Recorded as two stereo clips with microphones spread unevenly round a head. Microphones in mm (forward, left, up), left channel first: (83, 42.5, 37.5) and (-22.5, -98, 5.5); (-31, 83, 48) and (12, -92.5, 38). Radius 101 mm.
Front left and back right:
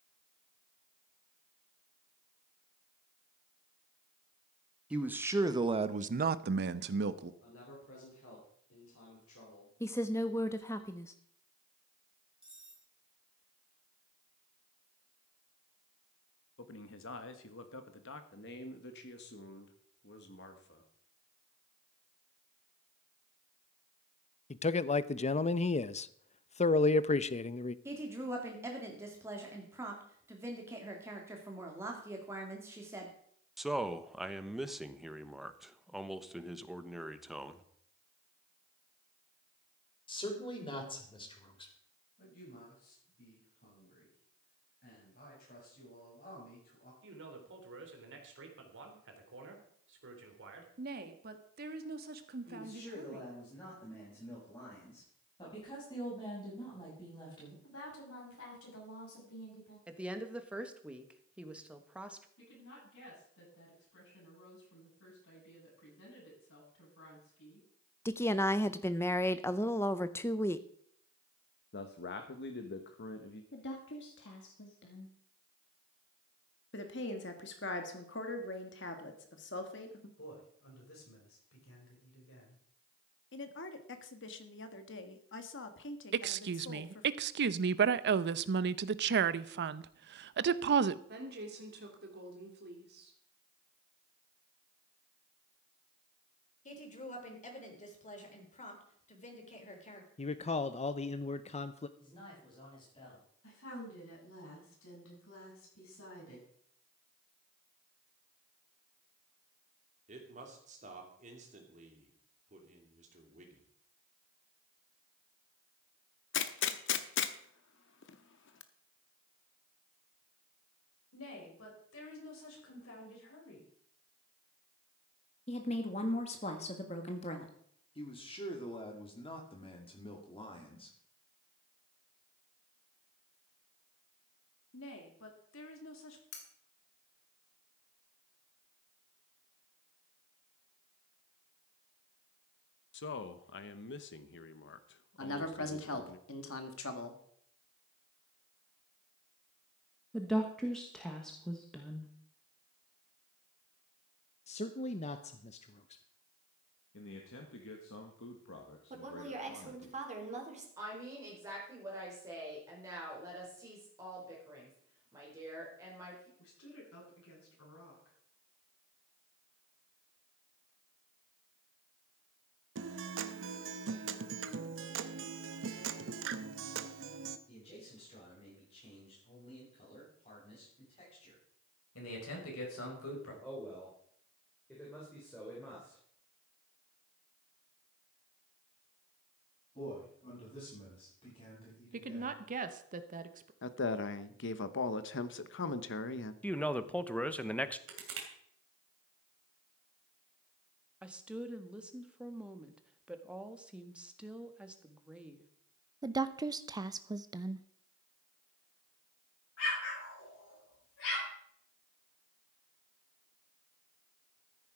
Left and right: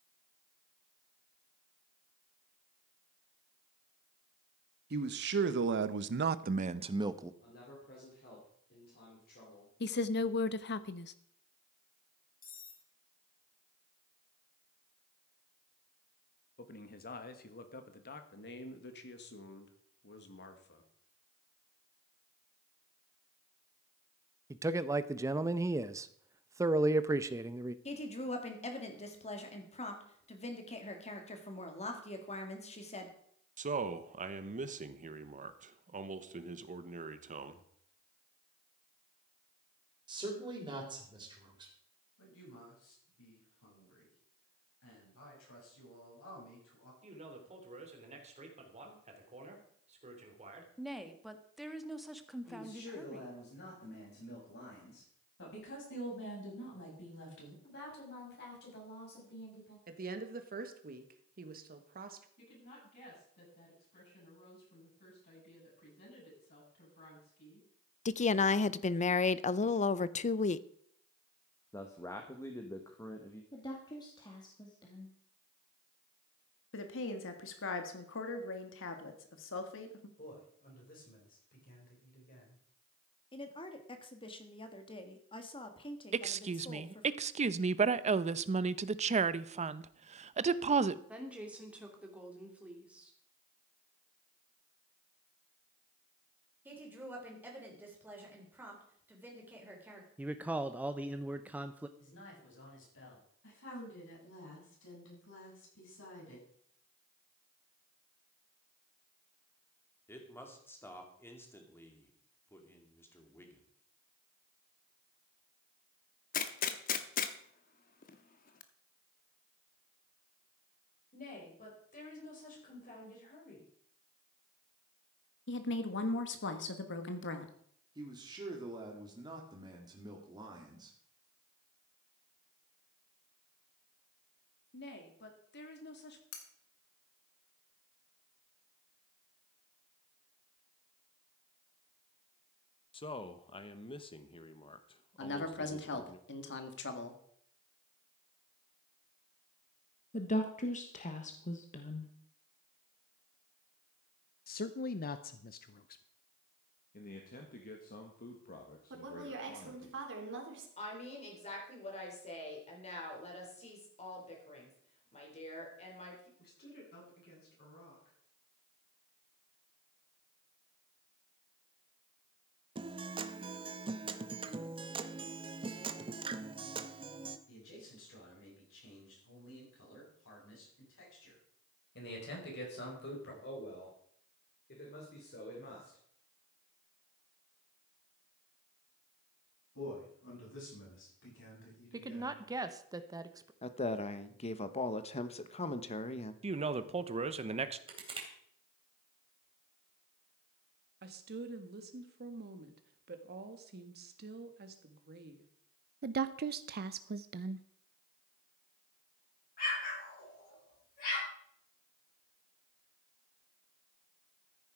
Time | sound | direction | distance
4.9 | a man speaking | 45° right | 1.1 m
7.4 | a man speaking | 65° left | 3.5 m
9.8 | a woman speaking | 135° left | 0.9 m
12.4 | cutlery clinking | 145° left | 2.5 m
16.6 | a man speaking | 65° left | 1.5 m
18.3 | a man speaking | 85° left | 1.8 m
24.5 | a man speaking | 5° right | 0.6 m
27.9 | a woman speaking | 160° left | 2.5 m
33.6 | a man speaking | 45° right | 1.2 m
40.1 | a man speaking | 10° right | 3.5 m
42.2 | a man speaking | 105° left | 7.5 m
47.0 | a man speaking | 130° right | 3 m
50.8 | a woman speaking | 165° right | 1.3 m
52.5 | a man speaking | 130° left | 6 m
55.4 | a woman speaking | 125° left | 6.5 m
57.6 | a woman speaking | 65° left | 5.5 m
59.9 | a woman speaking | 50° right | 1.6 m
62.4 | a woman speaking | 65° left | 9.5 m
68.0 | a woman speaking | 135° left | 0.6 m
71.7 | a man speaking | 25° left | 1.1 m
73.5 | a woman speaking | 35° left | 2 m
76.7 | a woman speaking | 90° left | 1.5 m
80.2 | a man speaking | 60° left | 5 m
83.3 | a woman speaking | 40° left | 1.5 m
86.1 | a woman speaking | 130° right | 0.7 m
91.1 | a woman speaking | 160° right | 3 m
96.7 | a woman speaking | 5° left | 3.5 m
100.2 | a man speaking | straight ahead | 0.6 m
102.0 | a man speaking | 120° left | 7 m
103.4 | a woman speaking | 80° left | 7.5 m
110.1 | a man speaking | straight behind | 2.5 m
116.3 | a gunshot | 55° left | 0.9 m
121.1 | a woman speaking | 55° left | 5.5 m
125.5 | a woman speaking | 115° left | 1.6 m
128.0 | a man speaking | 10° right | 2 m
134.7 | a woman speaking | 75° left | 2.5 m
136.3 | cutlery clinking | 90° left | 2.5 m
142.9 | a man speaking | 40° left | 1.0 m
145.2 | a man speaking | 75° left | 1.7 m
150.1 | a woman speaking | 145° left | 1.2 m
154.5 | a man speaking | 105° left | 0.7 m
156.9 | a man speaking | 65° left | 1.5 m
158.9 | a woman speaking | 80° right | 4 m
160.8 | a woman speaking | 160° left | 4.5 m
166.4 | a woman speaking | 65° left | 7.5 m
172.8 | a guitar | 140° right | 0.8 m
177.5 | a man speaking | 115° left | 8 m
181.9 | a man speaking | 70° left | 5 m
183.4 | a man speaking | 140° left | 3 m
189.8 | a man speaking | 120° left | 7.5 m
191.9 | a woman speaking | 140° right | 1.1 m
193.6 | a man speaking | 50° left | 1.0 m
196.4 | a man speaking | 35° right | 1.0 m
197.9 | crushing | 140° right | 3 m
201.0 | a woman speaking | 45° right | 1.6 m
206.0 | a woman speaking | 70° right | 0.7 m
209.6 | an explosion | 60° left | 7.5 m